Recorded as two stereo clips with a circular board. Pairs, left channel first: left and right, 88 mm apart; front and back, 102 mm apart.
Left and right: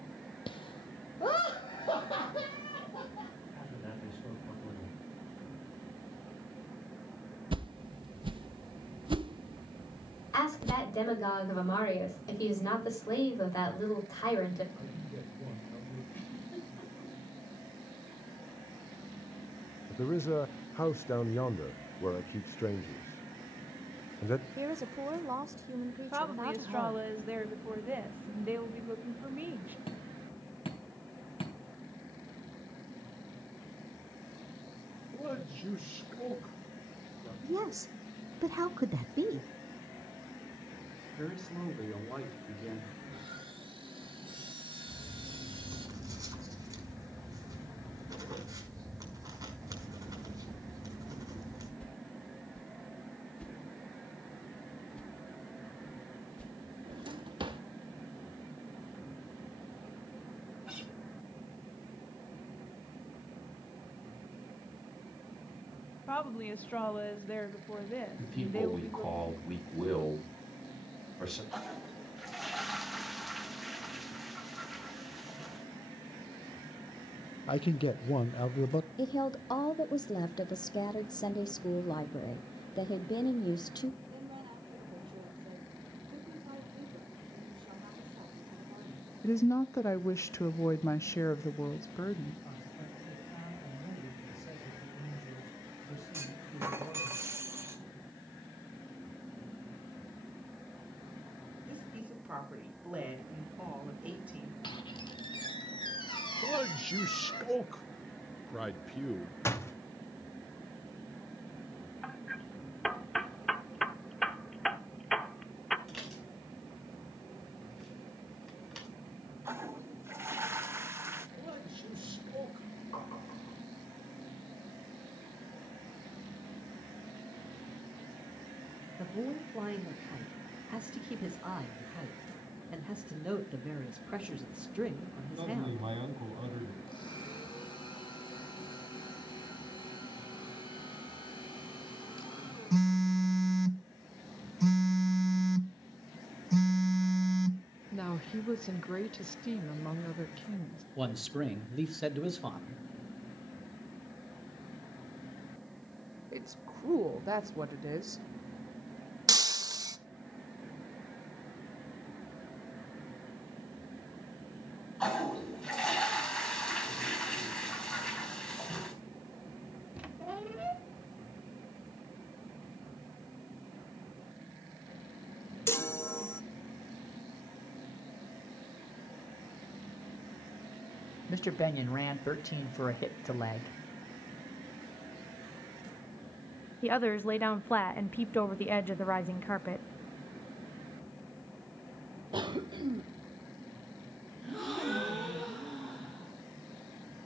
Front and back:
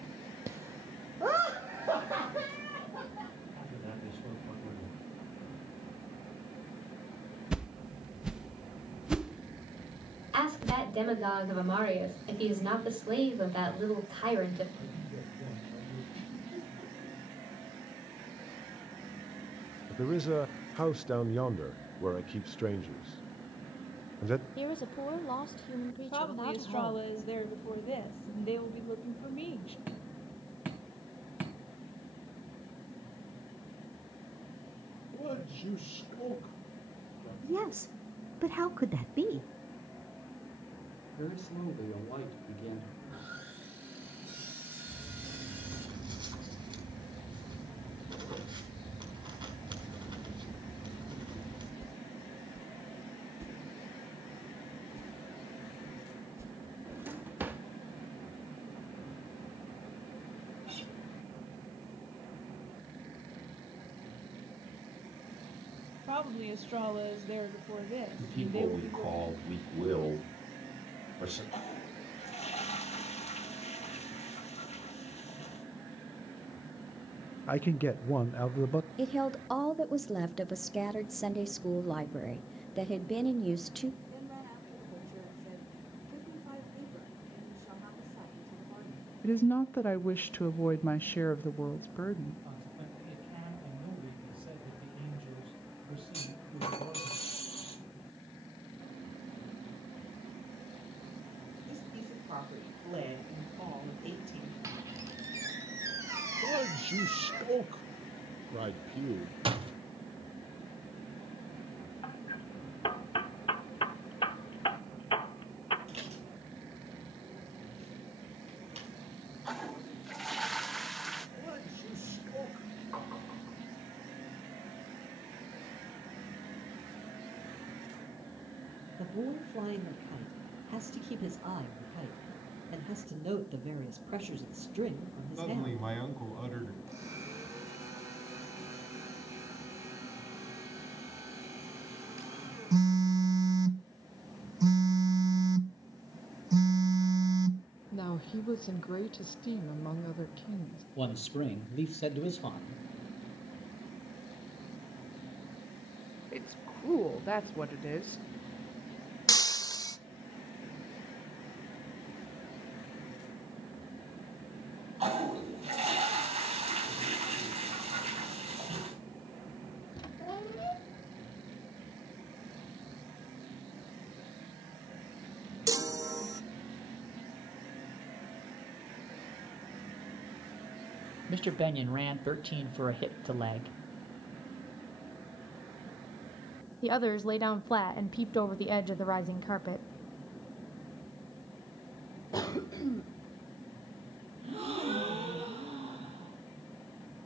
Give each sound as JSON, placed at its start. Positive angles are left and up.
{"t": 0.5, "sound": "laughter", "azimuth_deg": 115, "distance_m": 0.5}
{"t": 3.5, "sound": "a man speaking", "azimuth_deg": 175, "distance_m": 8.5}
{"t": 7.5, "sound": "a whoosh", "azimuth_deg": -100, "distance_m": 0.5}
{"t": 10.3, "sound": "a woman speaking", "azimuth_deg": 140, "distance_m": 6.0}
{"t": 14.7, "sound": "a man speaking", "azimuth_deg": -170, "distance_m": 6.5}
{"t": 16.1, "sound": "a giggle", "azimuth_deg": 160, "distance_m": 5.5}
{"t": 19.9, "sound": "a man speaking", "azimuth_deg": 100, "distance_m": 0.6}
{"t": 24.6, "sound": "a woman speaking", "azimuth_deg": -35, "distance_m": 0.7}
{"t": 26.1, "sound": "a woman speaking", "azimuth_deg": -20, "distance_m": 1.3}
{"t": 29.9, "sound": "hammering", "azimuth_deg": 105, "distance_m": 3.5}
{"t": 35.1, "sound": "a man speaking", "azimuth_deg": 15, "distance_m": 2.5}
{"t": 37.4, "sound": "a woman speaking", "azimuth_deg": -120, "distance_m": 0.7}
{"t": 41.2, "sound": "a man speaking", "azimuth_deg": 5, "distance_m": 2.5}
{"t": 43.0, "sound": "sawing", "azimuth_deg": -110, "distance_m": 5.0}
{"t": 44.9, "sound": "writing", "azimuth_deg": -140, "distance_m": 5.0}
{"t": 51.8, "sound": "a whoosh", "azimuth_deg": 155, "distance_m": 0.6}
{"t": 56.9, "sound": "a drawer", "azimuth_deg": -110, "distance_m": 1.0}
{"t": 60.7, "sound": "a guitar", "azimuth_deg": -170, "distance_m": 5.0}
{"t": 66.1, "sound": "a woman speaking", "azimuth_deg": 165, "distance_m": 1.1}
{"t": 68.2, "sound": "a man speaking", "azimuth_deg": 175, "distance_m": 6.5}
{"t": 71.5, "sound": "a toilet flushing", "azimuth_deg": 0, "distance_m": 0.9}
{"t": 77.5, "sound": "a man speaking", "azimuth_deg": 70, "distance_m": 0.5}
{"t": 79.0, "sound": "a woman speaking", "azimuth_deg": 85, "distance_m": 0.8}
{"t": 84.0, "sound": "a woman speaking", "azimuth_deg": -120, "distance_m": 3.5}
{"t": 89.2, "sound": "a woman speaking", "azimuth_deg": 55, "distance_m": 0.5}
{"t": 92.4, "sound": "a man speaking", "azimuth_deg": 145, "distance_m": 6.5}
{"t": 96.1, "sound": "a clunk", "azimuth_deg": -25, "distance_m": 1.8}
{"t": 101.7, "sound": "a woman speaking", "azimuth_deg": -165, "distance_m": 5.0}
{"t": 104.6, "sound": "a squeak", "azimuth_deg": 120, "distance_m": 2.5}
{"t": 106.4, "sound": "a man speaking", "azimuth_deg": 180, "distance_m": 0.8}
{"t": 109.5, "sound": "a door slam", "azimuth_deg": 150, "distance_m": 1.1}
{"t": 112.0, "sound": "hammering", "azimuth_deg": 5, "distance_m": 1.1}
{"t": 115.9, "sound": "dishes clattering", "azimuth_deg": 180, "distance_m": 6.5}
{"t": 119.5, "sound": "a toilet flushing", "azimuth_deg": -85, "distance_m": 0.6}
{"t": 121.4, "sound": "a man speaking", "azimuth_deg": -115, "distance_m": 3.0}
{"t": 122.9, "sound": "tapping", "azimuth_deg": 105, "distance_m": 5.0}
{"t": 129.0, "sound": "a man speaking", "azimuth_deg": -165, "distance_m": 1.5}
{"t": 135.4, "sound": "a man speaking", "azimuth_deg": -90, "distance_m": 4.0}
{"t": 136.9, "sound": "a blender", "azimuth_deg": 120, "distance_m": 7.5}
{"t": 142.7, "sound": "a phone buzzing", "azimuth_deg": 175, "distance_m": 0.6}
{"t": 147.9, "sound": "a woman speaking", "azimuth_deg": 15, "distance_m": 0.7}
{"t": 151.0, "sound": "a man speaking", "azimuth_deg": -5, "distance_m": 1.7}
{"t": 156.3, "sound": "a woman speaking", "azimuth_deg": -70, "distance_m": 0.7}
{"t": 159.3, "sound": "breaking glass", "azimuth_deg": -50, "distance_m": 0.6}
{"t": 165.0, "sound": "a toilet flushing", "azimuth_deg": 170, "distance_m": 3.5}
{"t": 169.9, "sound": "a squeak", "azimuth_deg": -20, "distance_m": 0.9}
{"t": 175.7, "sound": "a chime", "azimuth_deg": 140, "distance_m": 0.6}
{"t": 181.3, "sound": "a man speaking", "azimuth_deg": 140, "distance_m": 1.2}
{"t": 186.8, "sound": "a woman speaking", "azimuth_deg": 30, "distance_m": 0.6}
{"t": 192.3, "sound": "a cough", "azimuth_deg": -55, "distance_m": 1.2}
{"t": 194.4, "sound": "a gasp", "azimuth_deg": 180, "distance_m": 4.0}